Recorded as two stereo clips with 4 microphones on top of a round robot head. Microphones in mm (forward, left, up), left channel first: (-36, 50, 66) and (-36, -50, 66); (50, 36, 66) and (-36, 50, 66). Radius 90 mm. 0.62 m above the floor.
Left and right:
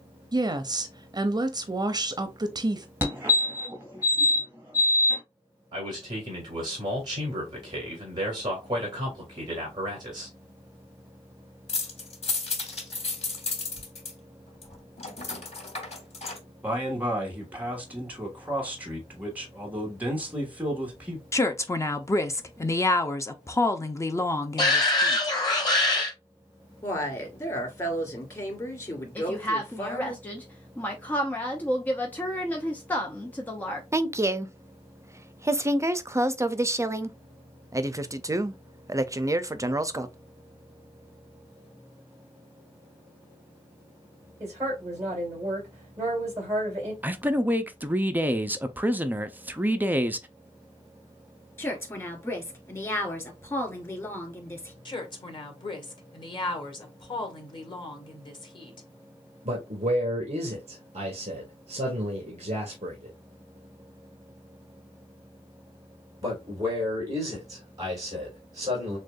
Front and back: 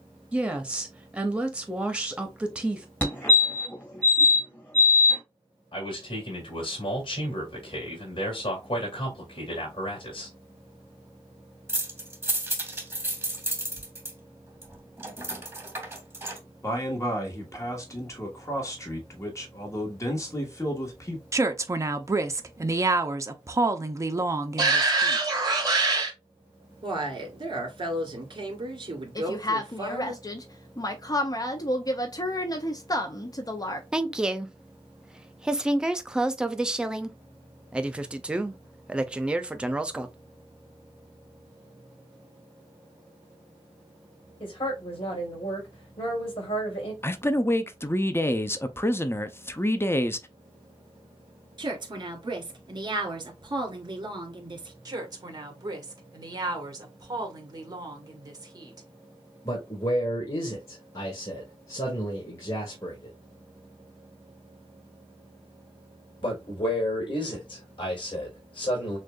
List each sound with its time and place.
0.3 s a woman speaking: 115° right, 0.7 m
3.0 s a fire alarm: 50° right, 1.9 m
5.7 s a man speaking: 40° right, 2.5 m
11.7 s keys jangling: 110° left, 2.5 m
16.6 s a man speaking: 25° right, 1.4 m
21.3 s a woman speaking: 135° left, 0.7 m
24.6 s a shout: 130° left, 2 m
26.8 s a woman speaking: 145° left, 2.5 m
29.1 s a woman speaking: 20° left, 0.7 m
33.9 s a woman speaking: 115° right, 0.6 m
37.7 s a man speaking: 120° right, 0.6 m
44.4 s a woman speaking: 30° right, 3 m
47.0 s a man speaking: 35° right, 0.6 m
51.6 s a woman speaking: 150° left, 2 m
54.9 s a woman speaking: 130° left, 1.7 m
59.5 s a man speaking: 60° right, 2 m
66.2 s a man speaking: 35° right, 3 m